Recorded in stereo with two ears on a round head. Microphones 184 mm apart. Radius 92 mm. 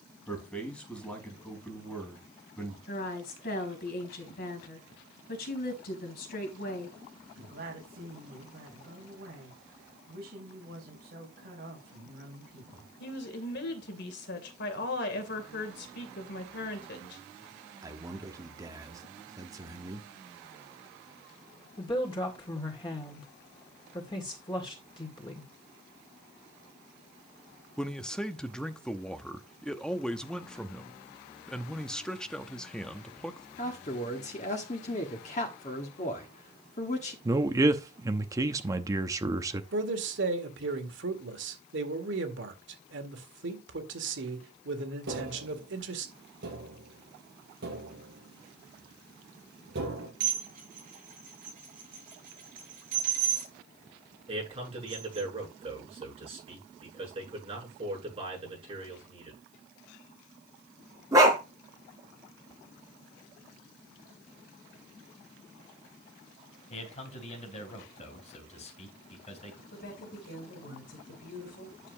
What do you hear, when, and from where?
0.3 s a man speaking: 5° left (ahead or behind), 4.5 m
2.9 s a woman speaking: 55° left (ahead or behind), 3.5 m
7.3 s a woman speaking: 50° right (ahead or behind), 4 m
13.0 s a woman speaking: 60° left (ahead or behind), 2.5 m
17.8 s a man speaking: 20° right (ahead or behind), 1.3 m
21.8 s a woman speaking: 25° left (ahead or behind), 2 m
27.8 s a man speaking: 5° left (ahead or behind), 0.8 m
33.6 s a man speaking: 35° left (ahead or behind), 1.5 m
37.2 s a man speaking: 20° right (ahead or behind), 0.7 m
39.7 s a man speaking: 65° right (ahead or behind), 1.9 m
45.1 s tapping: 60° right (ahead or behind), 3.5 m
50.2 s dishes clattering: 45° right (ahead or behind), 6.5 m
54.3 s a man speaking: 30° right (ahead or behind), 8 m
61.1 s a dog barking: 20° right (ahead or behind), 5 m
66.7 s a man speaking: 35° left (ahead or behind), 3 m
69.7 s a woman speaking: 65° left (ahead or behind), 4 m